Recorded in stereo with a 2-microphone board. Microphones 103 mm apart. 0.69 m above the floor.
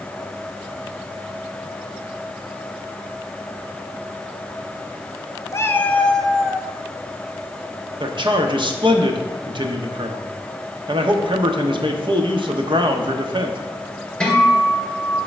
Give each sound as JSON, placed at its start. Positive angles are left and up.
{"t": 5.5, "sound": "a cat meowing", "side_deg": 30, "distance_m": 0.5}
{"t": 8.0, "sound": "a man speaking", "side_deg": -50, "distance_m": 0.9}
{"t": 14.2, "sound": "a guitar", "side_deg": 5, "distance_m": 2.5}